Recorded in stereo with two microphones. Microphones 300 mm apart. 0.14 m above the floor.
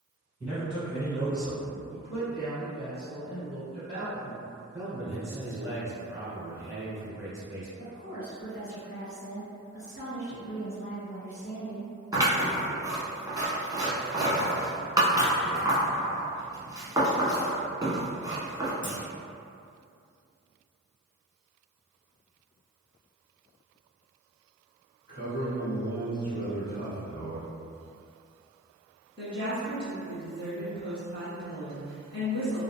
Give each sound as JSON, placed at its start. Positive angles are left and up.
{"t": 0.4, "sound": "a man speaking", "side_deg": -10, "distance_m": 1.5}
{"t": 1.9, "sound": "a woman speaking", "side_deg": 20, "distance_m": 1.7}
{"t": 4.7, "sound": "a man speaking", "side_deg": -10, "distance_m": 1.2}
{"t": 7.8, "sound": "a woman speaking", "side_deg": 30, "distance_m": 1.8}
{"t": 12.1, "sound": "scissors", "side_deg": -15, "distance_m": 0.8}
{"t": 18.8, "sound": "a clunk", "side_deg": 40, "distance_m": 0.7}
{"t": 25.1, "sound": "a man speaking", "side_deg": 35, "distance_m": 1.5}
{"t": 29.2, "sound": "a woman speaking", "side_deg": 15, "distance_m": 1.5}